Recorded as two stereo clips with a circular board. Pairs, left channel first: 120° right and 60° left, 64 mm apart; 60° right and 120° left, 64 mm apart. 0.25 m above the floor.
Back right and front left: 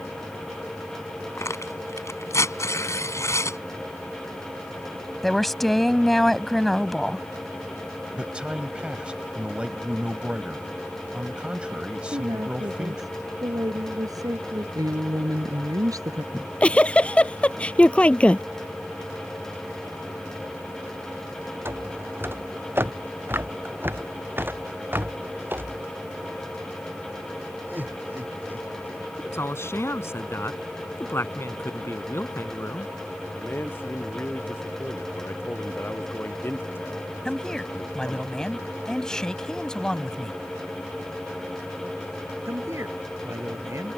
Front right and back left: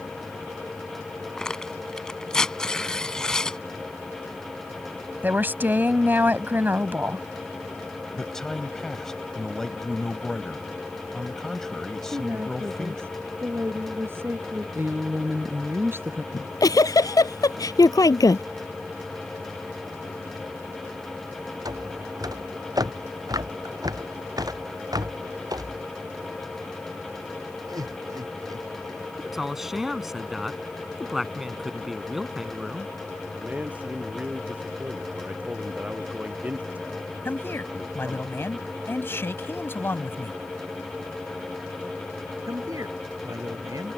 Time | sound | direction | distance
1.4 | tearing paper | 140° right | ?
5.2 | a woman speaking | 155° left | ?
8.1 | a man speaking | 10° left | ?
12.0 | a woman speaking | 70° left | ?
14.8 | a woman speaking | 65° left | ?
16.3 | a giggle | 50° right | ?
21.6 | footsteps | 110° left | ?
27.7 | laughter | 120° left | ?
29.2 | a man speaking | 155° right | ?
33.4 | a man speaking | 175° right | ?
37.2 | a man speaking | 50° right | ?
42.5 | a man speaking | 95° left | ?